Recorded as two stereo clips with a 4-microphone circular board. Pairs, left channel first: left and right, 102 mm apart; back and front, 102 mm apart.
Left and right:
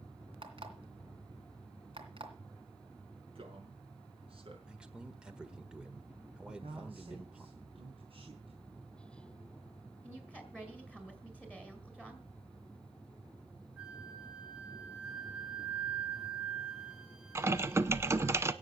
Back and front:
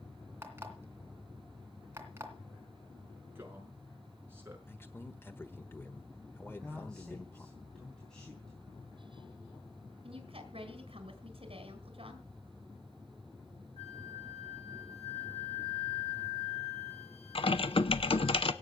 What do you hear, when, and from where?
0.4 s an alarm clock: 65° right, 2.5 m
3.4 s a man speaking: 65° right, 5 m
4.7 s a man speaking: 160° right, 1.3 m
6.5 s a man speaking: 95° right, 3.5 m
10.0 s a woman speaking: 15° right, 3 m
13.8 s a flute: 170° right, 3 m
17.4 s typing on a keyboard: 155° right, 0.7 m